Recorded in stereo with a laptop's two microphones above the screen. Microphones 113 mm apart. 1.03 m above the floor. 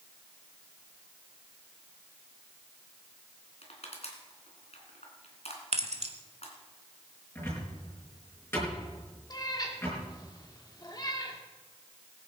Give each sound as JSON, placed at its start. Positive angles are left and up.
{"t": 3.6, "sound": "crushing", "side_deg": 70, "distance_m": 3.0}
{"t": 5.7, "sound": "keys jangling", "side_deg": -75, "distance_m": 1.5}
{"t": 7.3, "sound": "a cupboard door", "side_deg": 20, "distance_m": 4.5}
{"t": 9.3, "sound": "a cat meowing", "side_deg": 35, "distance_m": 1.4}